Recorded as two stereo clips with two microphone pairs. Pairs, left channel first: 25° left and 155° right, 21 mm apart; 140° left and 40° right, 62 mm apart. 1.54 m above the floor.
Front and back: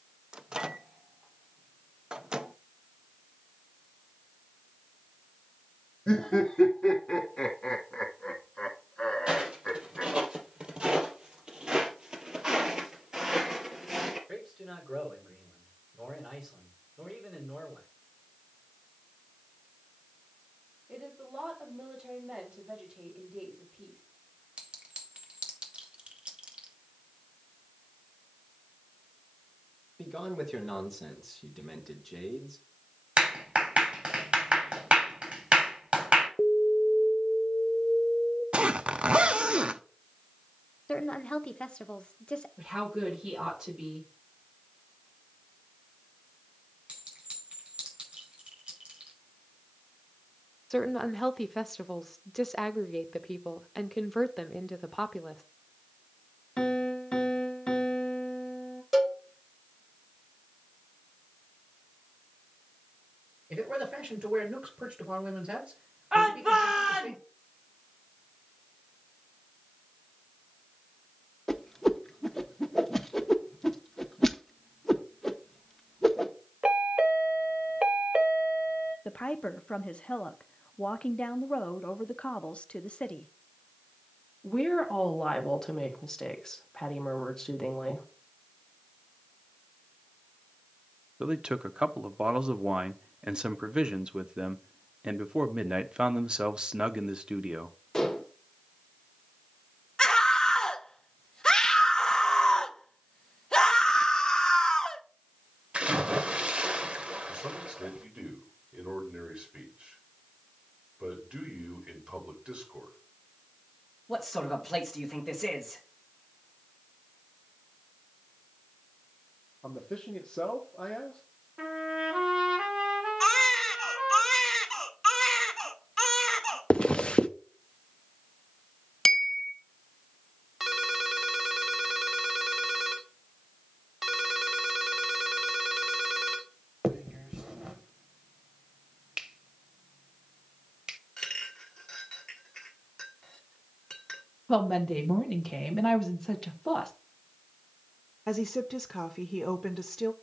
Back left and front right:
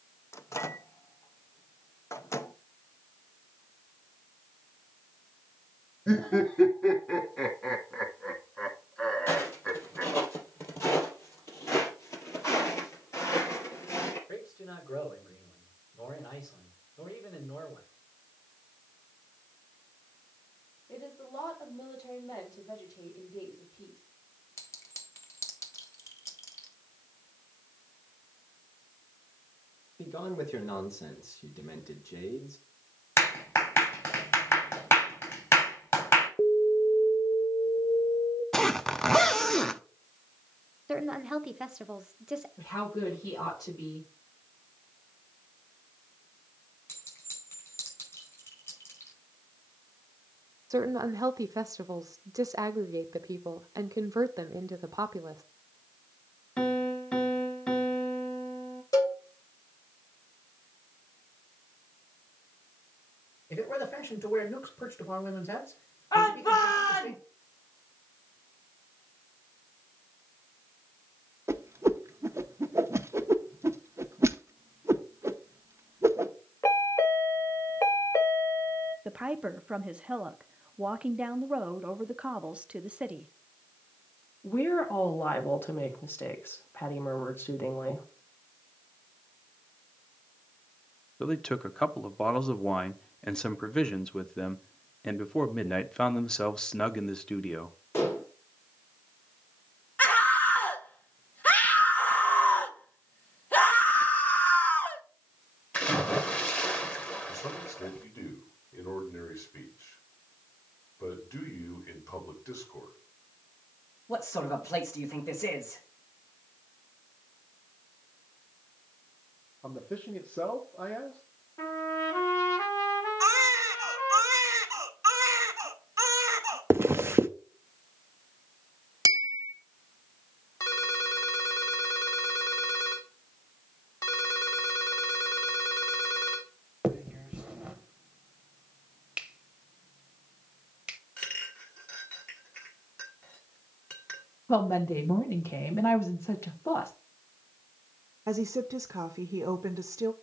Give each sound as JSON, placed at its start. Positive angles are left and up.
{"t": 0.3, "sound": "a microwave", "azimuth_deg": 170, "distance_m": 0.6}
{"t": 6.1, "sound": "laughter", "azimuth_deg": 65, "distance_m": 2.5}
{"t": 9.3, "sound": "footsteps", "azimuth_deg": -175, "distance_m": 3.5}
{"t": 14.3, "sound": "a man speaking", "azimuth_deg": 130, "distance_m": 4.0}
{"t": 20.9, "sound": "a woman speaking", "azimuth_deg": 150, "distance_m": 5.5}
{"t": 24.6, "sound": "a clink", "azimuth_deg": 180, "distance_m": 1.9}
{"t": 30.0, "sound": "a man speaking", "azimuth_deg": 110, "distance_m": 2.5}
{"t": 33.2, "sound": "a clap", "azimuth_deg": -175, "distance_m": 3.5}
{"t": 36.4, "sound": "an alarm", "azimuth_deg": 80, "distance_m": 0.6}
{"t": 38.5, "sound": "a zipper", "azimuth_deg": -135, "distance_m": 0.5}
{"t": 40.9, "sound": "a woman speaking", "azimuth_deg": 40, "distance_m": 0.9}
{"t": 42.6, "sound": "a woman speaking", "azimuth_deg": 150, "distance_m": 5.0}
{"t": 46.9, "sound": "a clink", "azimuth_deg": -175, "distance_m": 4.5}
{"t": 50.7, "sound": "a woman speaking", "azimuth_deg": -55, "distance_m": 0.7}
{"t": 56.6, "sound": "a piano", "azimuth_deg": 70, "distance_m": 0.9}
{"t": 58.9, "sound": "a cowbell", "azimuth_deg": 130, "distance_m": 3.0}
{"t": 63.5, "sound": "a man speaking", "azimuth_deg": -170, "distance_m": 5.0}
{"t": 66.1, "sound": "a shout", "azimuth_deg": 150, "distance_m": 1.7}
{"t": 71.5, "sound": "a whoosh", "azimuth_deg": -50, "distance_m": 0.6}
{"t": 76.6, "sound": "a chime", "azimuth_deg": -175, "distance_m": 0.9}
{"t": 79.0, "sound": "a woman speaking", "azimuth_deg": 35, "distance_m": 0.7}
{"t": 84.4, "sound": "a woman speaking", "azimuth_deg": 90, "distance_m": 1.7}
{"t": 91.2, "sound": "a man speaking", "azimuth_deg": -145, "distance_m": 0.7}
{"t": 97.9, "sound": "dishes clattering", "azimuth_deg": 95, "distance_m": 2.5}
{"t": 100.0, "sound": "a scream", "azimuth_deg": 80, "distance_m": 1.2}
{"t": 105.7, "sound": "a splash", "azimuth_deg": -155, "distance_m": 1.2}
{"t": 107.3, "sound": "a man speaking", "azimuth_deg": 175, "distance_m": 4.5}
{"t": 114.1, "sound": "a man speaking", "azimuth_deg": 110, "distance_m": 2.5}
{"t": 119.6, "sound": "a man speaking", "azimuth_deg": 75, "distance_m": 1.3}
{"t": 121.6, "sound": "a trumpet", "azimuth_deg": 160, "distance_m": 2.5}
{"t": 123.2, "sound": "a baby crying", "azimuth_deg": -45, "distance_m": 1.4}
{"t": 126.7, "sound": "a zipper", "azimuth_deg": 10, "distance_m": 0.6}
{"t": 129.1, "sound": "a bell", "azimuth_deg": -35, "distance_m": 1.2}
{"t": 130.6, "sound": "a ringtone", "azimuth_deg": 135, "distance_m": 1.3}
{"t": 136.8, "sound": "a finger snap", "azimuth_deg": -110, "distance_m": 0.9}
{"t": 141.2, "sound": "a clink", "azimuth_deg": 75, "distance_m": 1.7}
{"t": 144.5, "sound": "a woman speaking", "azimuth_deg": 100, "distance_m": 1.6}
{"t": 148.3, "sound": "a woman speaking", "azimuth_deg": -65, "distance_m": 0.7}